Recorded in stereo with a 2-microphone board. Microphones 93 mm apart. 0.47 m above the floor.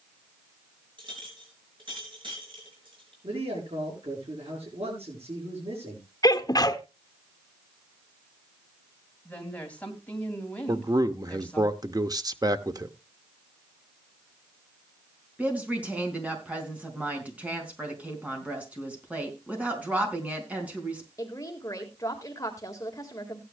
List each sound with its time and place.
1.0 s a clink: 55° right (ahead or behind), 5.5 m
3.2 s a man speaking: 80° right, 6 m
6.2 s a sneeze: 40° left (ahead or behind), 0.9 m
9.2 s a woman speaking: 15° left (ahead or behind), 3.5 m
10.7 s a man speaking: 40° right (ahead or behind), 0.9 m
15.4 s a woman speaking: 15° right (ahead or behind), 4 m
21.2 s a woman speaking: 35° left (ahead or behind), 1.9 m